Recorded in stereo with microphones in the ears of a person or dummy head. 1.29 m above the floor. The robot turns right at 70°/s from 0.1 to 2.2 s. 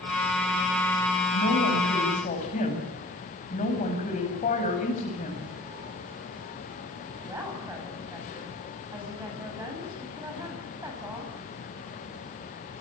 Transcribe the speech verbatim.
No one could insult him. No one could inquire into him. Well, cried the professor, as if that were done, we should kill him, that's all.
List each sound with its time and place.
1.3 s a woman speaking: 80° left, 8 m; by 5.5 s 145° left, 8 m
7.2 s a woman speaking: 10° right (ahead or behind), 9.5 m